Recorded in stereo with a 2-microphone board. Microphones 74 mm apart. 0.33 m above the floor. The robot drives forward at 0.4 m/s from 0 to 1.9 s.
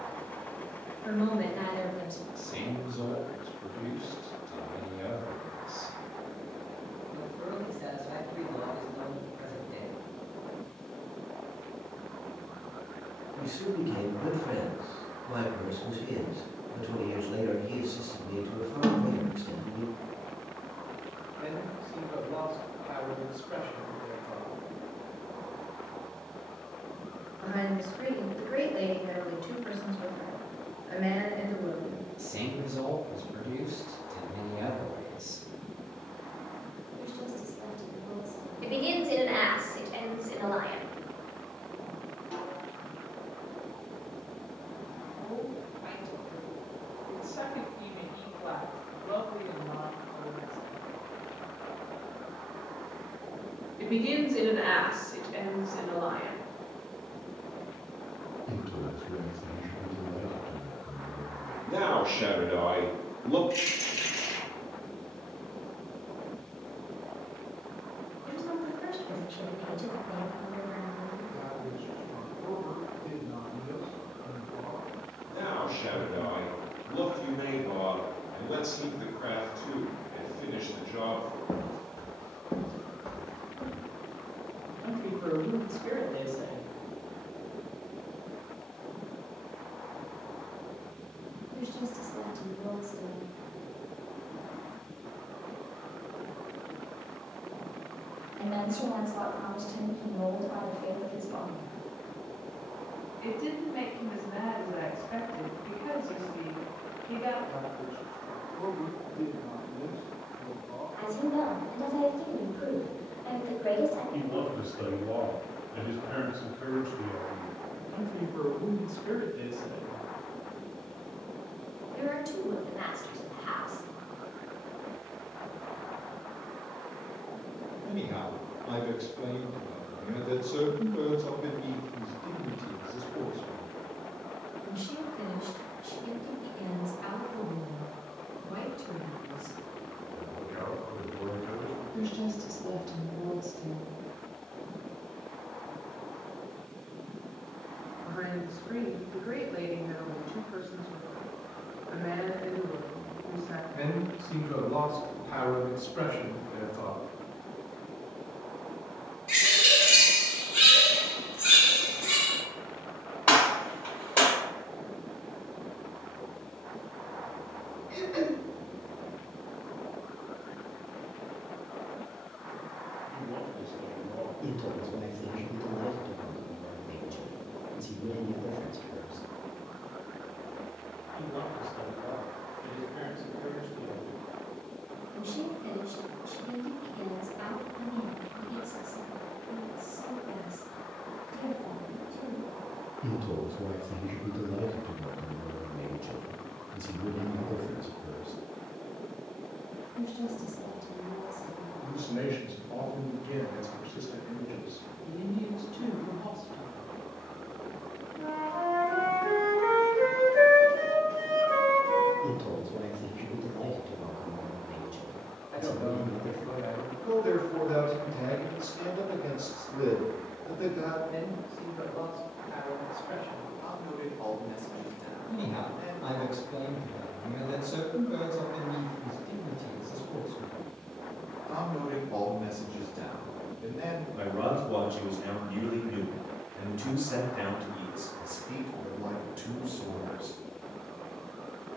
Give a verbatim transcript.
For a moment, neither of them spoke. Same result was produced to many others. No thoroughly satisfactory law is known at the present day. We soon became good friends. My purse was his, but twenty years later he assisted me to a far greater extent than he did. Men seem to have lost the power of expression with their trouble. Behind the screen, the great lady had only two persons with her, a man and a woman. Same result was produced to many other ways. There's justice left in the world somewhere. It begins in an ass, it ends in a lion. Oh, Beethoven. Its second theme in E flat, lovely and non-poetic. It begins in an ass, it ends in a lion. Intellect grants that you should be delighted to have them living. Now, shouted I, look. It was not the first visit she had paid to the playing of her grandmother. That which John Herbert did not miss when Bob. Now, shouted I, look you may, Bob, and let's heave the craft to and finish the job for her. A country for a wounded spirit, they say. There's justice left in the world still. And then Sir Lancelot promised him he nulled by the faith of his bond. It didn't make him as mad as I expected, because, you see, he got that which John Herbert did not miss, no Bob. As you know, and as I have seen you prove, I am the greatest I... He wanted to study law, and his parents encouraged the idea. A country for a wounded spirit, they say. There are two of the masters of the house. Anyhow, I've explained to Governor that certain birds are beneath his dignities as sportsmen. When she had finished, she emptied the ends out of the window, wiped her hands. And look out for the boring toes. There's justice left in the world still. Behind the screen, the great lady had only two persons with her, a man and a woman, who sat... Men seem to have lost the power of expression with their thought. He told his wife that he should be delighted to call them more baby children, and see what any other friends of hers. He wanted to study law, and his parents encouraged the idea. When she had finished, she emptied the ends out of the window. He insisted, he went so fast. Dear father, too. He had told his wife that he should be delighted to welcome more of her baby children, and see what any other friends of hers. There's justice left in the world still. Hallucinations often begin as persistent images. The Indians, too, were hostile. He told his wife that he should be delighted to welcome more of her baby children. I don't know any other friends. I don't go therefore thou to contend and stand up against Slid, that the god... Men seem to have lost the power of expression. Bob noted all the messages down. Anyhow, and I've explained to Governor that certain birds are beneath his dignities as sportsmen. Bob noted all the messages down, and then... My rod's watch was now nearly noon, and the two sat down to eat as his feet were like two swords.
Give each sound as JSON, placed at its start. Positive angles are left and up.
{"t": 1.0, "sound": "a woman speaking", "side_deg": 15, "distance_m": 0.9}
{"t": 2.4, "sound": "a man speaking", "side_deg": 5, "distance_m": 1.0}
{"t": 7.1, "sound": "a man speaking", "side_deg": -35, "distance_m": 1.0}
{"t": 13.4, "sound": "a man speaking", "side_deg": -25, "distance_m": 1.1}
{"t": 18.8, "sound": "a snare drum", "side_deg": -30, "distance_m": 0.5}
{"t": 21.4, "sound": "a man speaking", "side_deg": -15, "distance_m": 1.0}
{"t": 27.4, "sound": "a woman speaking", "side_deg": 10, "distance_m": 1.5}
{"t": 32.2, "sound": "a man speaking", "side_deg": -35, "distance_m": 1.3}
{"t": 37.0, "sound": "a woman speaking", "side_deg": -25, "distance_m": 1.3}
{"t": 38.6, "sound": "a woman speaking", "side_deg": -20, "distance_m": 1.1}
{"t": 42.3, "sound": "a snare drum", "side_deg": 15, "distance_m": 0.8}
{"t": 45.2, "sound": "a woman speaking", "side_deg": 5, "distance_m": 2.0}
{"t": 47.1, "sound": "a woman speaking", "side_deg": 40, "distance_m": 1.1}
{"t": 53.8, "sound": "a woman speaking", "side_deg": 5, "distance_m": 0.9}
{"t": 58.5, "sound": "a man speaking", "side_deg": 0, "distance_m": 1.8}
{"t": 61.7, "sound": "a man speaking", "side_deg": -10, "distance_m": 0.9}
{"t": 63.5, "sound": "keys jangling", "side_deg": 45, "distance_m": 1.3}
{"t": 68.3, "sound": "a woman speaking", "side_deg": 0, "distance_m": 1.2}
{"t": 71.3, "sound": "a man speaking", "side_deg": 15, "distance_m": 2.0}
{"t": 75.3, "sound": "a man speaking", "side_deg": 45, "distance_m": 1.6}
{"t": 81.5, "sound": "footsteps", "side_deg": 55, "distance_m": 0.6}
{"t": 84.7, "sound": "a man speaking", "side_deg": -40, "distance_m": 1.1}
{"t": 91.5, "sound": "a woman speaking", "side_deg": 30, "distance_m": 1.5}
{"t": 98.4, "sound": "a woman speaking", "side_deg": -20, "distance_m": 1.2}
{"t": 103.2, "sound": "a woman speaking", "side_deg": 20, "distance_m": 1.9}
{"t": 107.5, "sound": "a man speaking", "side_deg": 30, "distance_m": 1.0}
{"t": 111.0, "sound": "a woman speaking", "side_deg": 25, "distance_m": 1.9}
{"t": 114.1, "sound": "a man speaking", "side_deg": -15, "distance_m": 1.9}
{"t": 117.8, "sound": "a man speaking", "side_deg": 40, "distance_m": 1.6}
{"t": 122.0, "sound": "a woman speaking", "side_deg": 0, "distance_m": 1.6}
{"t": 127.8, "sound": "a man speaking", "side_deg": -5, "distance_m": 1.3}
{"t": 134.6, "sound": "a woman speaking", "side_deg": 0, "distance_m": 1.8}
{"t": 140.1, "sound": "a man speaking", "side_deg": -5, "distance_m": 1.8}
{"t": 141.9, "sound": "a woman speaking", "side_deg": 10, "distance_m": 1.9}
{"t": 148.0, "sound": "a woman speaking", "side_deg": 15, "distance_m": 1.7}
{"t": 153.7, "sound": "a man speaking", "side_deg": 20, "distance_m": 1.2}
{"t": 159.3, "sound": "a bird", "side_deg": 25, "distance_m": 1.6}
{"t": 163.3, "sound": "a gunshot", "side_deg": 20, "distance_m": 1.2}
{"t": 167.9, "sound": "throat clearing", "side_deg": 5, "distance_m": 0.9}
{"t": 173.1, "sound": "a man speaking", "side_deg": 0, "distance_m": 1.3}
{"t": 174.4, "sound": "a man speaking", "side_deg": 10, "distance_m": 1.2}
{"t": 181.2, "sound": "a man speaking", "side_deg": 10, "distance_m": 1.4}
{"t": 185.1, "sound": "a woman speaking", "side_deg": -35, "distance_m": 1.6}
{"t": 187.8, "sound": "a woman speaking", "side_deg": -10, "distance_m": 2.0}
{"t": 193.0, "sound": "a man speaking", "side_deg": -20, "distance_m": 1.0}
{"t": 200.0, "sound": "a woman speaking", "side_deg": 40, "distance_m": 1.2}
{"t": 201.8, "sound": "a man speaking", "side_deg": 20, "distance_m": 1.2}
{"t": 205.1, "sound": "a woman speaking", "side_deg": 5, "distance_m": 1.5}
{"t": 208.2, "sound": "a flute", "side_deg": -40, "distance_m": 1.0}
{"t": 212.2, "sound": "a man speaking", "side_deg": -20, "distance_m": 1.0}
{"t": 215.5, "sound": "a man speaking", "side_deg": 35, "distance_m": 1.0}
{"t": 217.0, "sound": "a man speaking", "side_deg": 25, "distance_m": 1.7}
{"t": 221.1, "sound": "a man speaking", "side_deg": 20, "distance_m": 1.4}
{"t": 223.6, "sound": "a man speaking", "side_deg": 20, "distance_m": 1.0}
{"t": 225.3, "sound": "a man speaking", "side_deg": 25, "distance_m": 2.0}
{"t": 231.5, "sound": "a man speaking", "side_deg": -10, "distance_m": 1.0}
{"t": 234.2, "sound": "a man speaking", "side_deg": -25, "distance_m": 1.4}
{"t": 238.2, "sound": "a man speaking", "side_deg": -20, "distance_m": 1.2}